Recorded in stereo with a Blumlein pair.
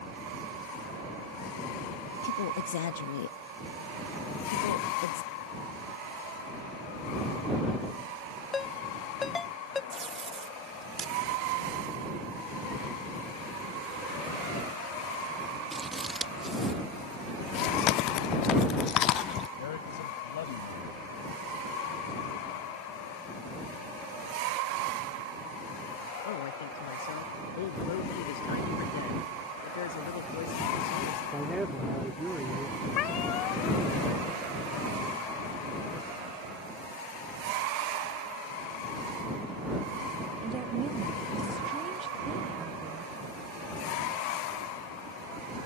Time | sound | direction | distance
2.2 | a woman speaking | 60° left | ?
8.5 | a ringtone | 15° left | ?
9.9 | tape being pulled | 25° right | ?
15.7 | scissors | 10° right | ?
17.5 | chewing | 35° left | ?
19.6 | a man speaking | 60° left | ?
26.2 | a man speaking | 55° left | ?
31.3 | a man speaking | 5° right | ?
32.9 | a cat meowing | 40° left | ?
40.4 | a woman speaking | 30° right | ?